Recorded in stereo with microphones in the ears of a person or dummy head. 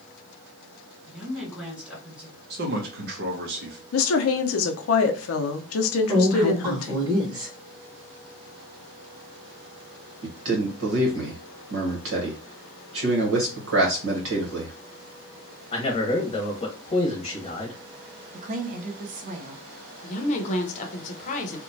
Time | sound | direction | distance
1.1 | a woman speaking | 15° right (ahead or behind) | 1.7 m
2.5 | a man speaking | 55° right (ahead or behind) | 0.6 m
3.9 | a woman speaking | 85° left | 0.6 m
6.1 | a woman speaking | 20° right (ahead or behind) | 1.1 m
10.2 | a man speaking | 85° right | 1.1 m
15.7 | a man speaking | 40° left (ahead or behind) | 0.8 m
18.3 | a woman speaking | 55° right (ahead or behind) | 0.6 m
20.0 | a woman speaking | 35° left (ahead or behind) | 0.7 m